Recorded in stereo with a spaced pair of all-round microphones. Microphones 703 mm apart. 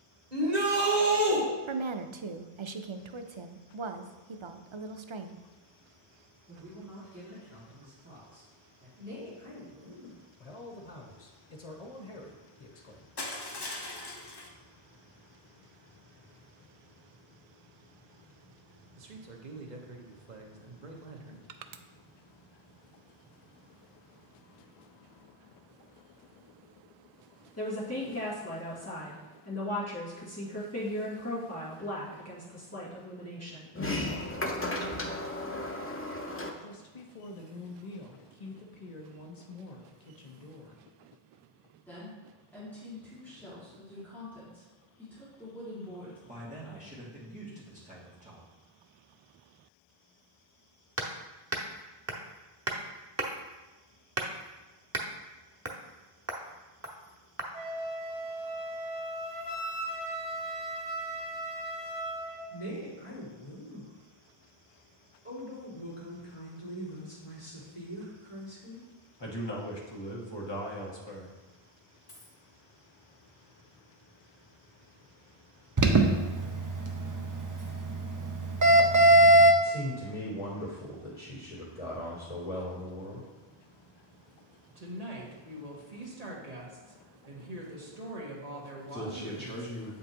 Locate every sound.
0.3 s a shout: 70° right (ahead or behind), 1.6 m
1.7 s a woman speaking: 45° right (ahead or behind), 0.5 m
6.5 s a man speaking: 25° right (ahead or behind), 2 m
9.0 s a woman speaking: 35° right (ahead or behind), 3 m
10.4 s a man speaking: 60° left (ahead or behind), 1.0 m
13.2 s crushing: 35° left (ahead or behind), 0.7 m
19.0 s a man speaking: 80° right, 1.1 m
21.5 s crushing: 65° right (ahead or behind), 0.5 m
27.6 s a woman speaking: 20° left (ahead or behind), 2 m
33.8 s a sliding door: 20° left (ahead or behind), 0.5 m
36.6 s a woman speaking: 65° left (ahead or behind), 0.9 m
41.9 s a woman speaking: centre (ahead or behind), 2 m
46.3 s a man speaking: 10° right (ahead or behind), 2 m
51.0 s hammering: 20° right (ahead or behind), 0.7 m
57.5 s a flute: 70° right (ahead or behind), 1.7 m
62.5 s a woman speaking: 55° left (ahead or behind), 3 m
69.2 s a man speaking: 35° left (ahead or behind), 1.3 m
72.1 s a dropped coin: 75° left (ahead or behind), 1.9 m
75.8 s an alarm: 30° right (ahead or behind), 0.6 m
79.6 s a man speaking: 70° left (ahead or behind), 2.5 m
84.8 s a woman speaking: 60° right (ahead or behind), 1.5 m
88.9 s a man speaking: 15° left (ahead or behind), 2 m